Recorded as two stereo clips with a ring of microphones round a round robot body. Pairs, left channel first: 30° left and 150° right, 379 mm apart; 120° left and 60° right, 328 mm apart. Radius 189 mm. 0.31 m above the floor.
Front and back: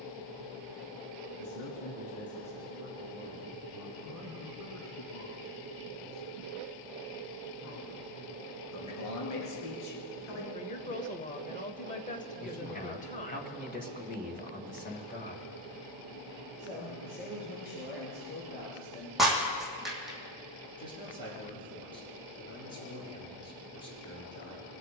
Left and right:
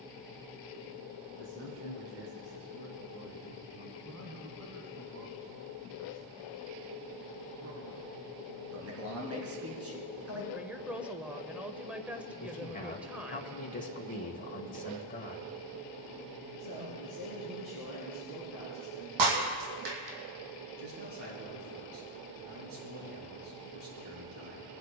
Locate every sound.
1.4 s a man speaking: 10° right, 2 m; by 3.9 s 105° right, 2 m
4.0 s a man speaking: 20° right, 2.5 m
8.7 s a man speaking: 15° right, 3.5 m
10.5 s a woman speaking: 20° left, 0.9 m
12.4 s a man speaking: 80° left, 1.5 m
16.6 s a man speaking: 35° right, 4 m
19.2 s breaking glass: 60° right, 2.5 m
20.8 s a man speaking: 45° right, 5.5 m